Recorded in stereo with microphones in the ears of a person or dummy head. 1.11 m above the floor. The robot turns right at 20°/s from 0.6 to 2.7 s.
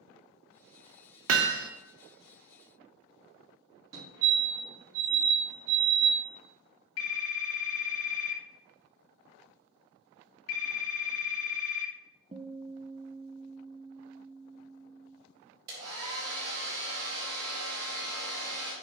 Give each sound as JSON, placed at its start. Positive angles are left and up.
{"t": 1.3, "sound": "hammering", "side_deg": -65, "distance_m": 0.6}
{"t": 3.9, "sound": "a fire alarm", "side_deg": -60, "distance_m": 2.5}
{"t": 7.0, "sound": "a phone ringing", "side_deg": 80, "distance_m": 1.2}
{"t": 12.3, "sound": "a guitar", "side_deg": -30, "distance_m": 0.5}
{"t": 15.7, "sound": "a hair dryer", "side_deg": -75, "distance_m": 2.0}